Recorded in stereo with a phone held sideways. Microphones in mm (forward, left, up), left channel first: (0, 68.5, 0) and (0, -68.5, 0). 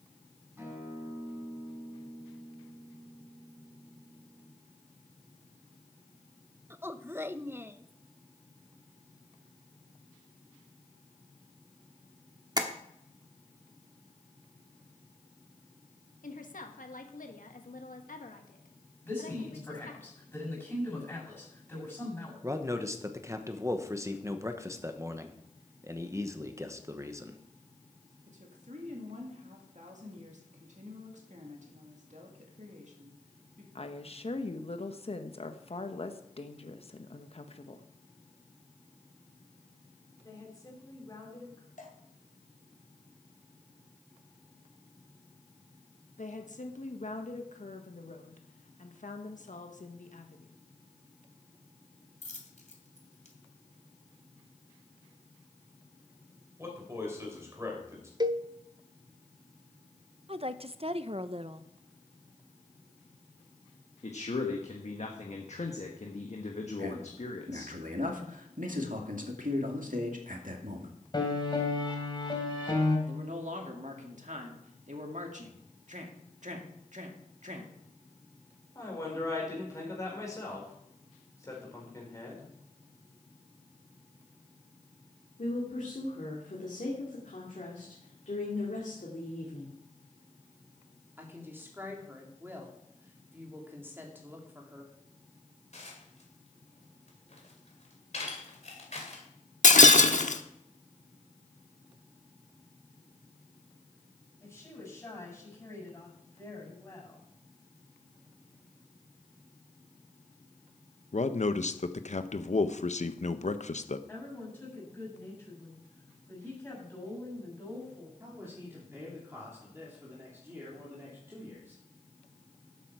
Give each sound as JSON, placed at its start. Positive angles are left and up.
{"t": 0.6, "sound": "a guitar", "side_deg": -15, "distance_m": 6.5}
{"t": 6.7, "sound": "a woman speaking", "side_deg": -15, "distance_m": 0.7}
{"t": 12.6, "sound": "tapping", "side_deg": -30, "distance_m": 1.1}
{"t": 16.2, "sound": "a woman speaking", "side_deg": 80, "distance_m": 1.3}
{"t": 19.0, "sound": "a man speaking", "side_deg": 15, "distance_m": 7.0}
{"t": 22.4, "sound": "a man speaking", "side_deg": -20, "distance_m": 1.1}
{"t": 28.3, "sound": "a woman speaking", "side_deg": -60, "distance_m": 2.0}
{"t": 33.8, "sound": "a woman speaking", "side_deg": 50, "distance_m": 1.0}
{"t": 40.2, "sound": "a woman speaking", "side_deg": 25, "distance_m": 4.0}
{"t": 41.8, "sound": "dripping", "side_deg": 70, "distance_m": 3.0}
{"t": 46.2, "sound": "a woman speaking", "side_deg": 70, "distance_m": 1.4}
{"t": 52.2, "sound": "a dropped coin", "side_deg": 60, "distance_m": 2.0}
{"t": 56.6, "sound": "a man speaking", "side_deg": -20, "distance_m": 4.0}
{"t": 58.2, "sound": "a cowbell", "side_deg": -30, "distance_m": 0.6}
{"t": 60.3, "sound": "a woman speaking", "side_deg": -45, "distance_m": 0.6}
{"t": 64.0, "sound": "a man speaking", "side_deg": 55, "distance_m": 1.3}
{"t": 66.8, "sound": "a man speaking", "side_deg": -80, "distance_m": 2.0}
{"t": 71.1, "sound": "a piano", "side_deg": 35, "distance_m": 2.0}
{"t": 73.1, "sound": "a man speaking", "side_deg": -65, "distance_m": 2.0}
{"t": 78.8, "sound": "a man speaking", "side_deg": 25, "distance_m": 4.5}
{"t": 85.4, "sound": "a woman speaking", "side_deg": 65, "distance_m": 2.5}
{"t": 91.2, "sound": "a woman speaking", "side_deg": -15, "distance_m": 2.5}
{"t": 95.7, "sound": "dishes clattering", "side_deg": 55, "distance_m": 2.5}
{"t": 99.6, "sound": "breaking glass", "side_deg": 65, "distance_m": 1.0}
{"t": 104.4, "sound": "a woman speaking", "side_deg": 20, "distance_m": 7.0}
{"t": 111.1, "sound": "a man speaking", "side_deg": 60, "distance_m": 0.8}
{"t": 114.1, "sound": "a woman speaking", "side_deg": 15, "distance_m": 7.0}
{"t": 118.2, "sound": "a man speaking", "side_deg": -20, "distance_m": 3.0}